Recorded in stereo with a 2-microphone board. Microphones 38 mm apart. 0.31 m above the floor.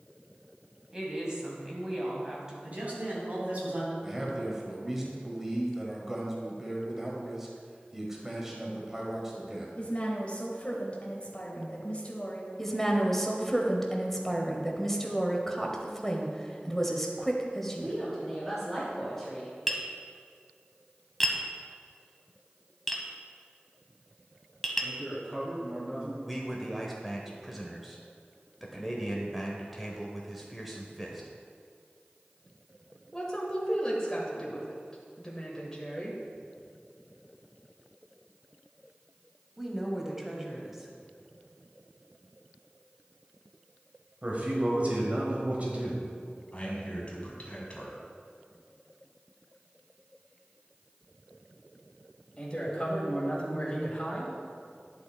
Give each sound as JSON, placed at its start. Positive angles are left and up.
{"t": 0.9, "sound": "a woman speaking", "side_deg": -20, "distance_m": 2.5}
{"t": 2.6, "sound": "a man speaking", "side_deg": -40, "distance_m": 2.5}
{"t": 4.0, "sound": "a man speaking", "side_deg": -10, "distance_m": 1.3}
{"t": 9.8, "sound": "a woman speaking", "side_deg": 30, "distance_m": 1.1}
{"t": 12.6, "sound": "a woman speaking", "side_deg": 10, "distance_m": 1.0}
{"t": 17.8, "sound": "a woman speaking", "side_deg": -10, "distance_m": 3.0}
{"t": 19.7, "sound": "tapping", "side_deg": 0, "distance_m": 1.0}
{"t": 24.8, "sound": "a man speaking", "side_deg": -30, "distance_m": 2.0}
{"t": 26.3, "sound": "a man speaking", "side_deg": 0, "distance_m": 0.9}
{"t": 33.1, "sound": "a woman speaking", "side_deg": 20, "distance_m": 1.3}
{"t": 39.6, "sound": "a woman speaking", "side_deg": -10, "distance_m": 1.4}
{"t": 44.2, "sound": "a man speaking", "side_deg": -40, "distance_m": 1.4}
{"t": 46.5, "sound": "a man speaking", "side_deg": 35, "distance_m": 2.0}
{"t": 52.4, "sound": "a man speaking", "side_deg": 25, "distance_m": 1.8}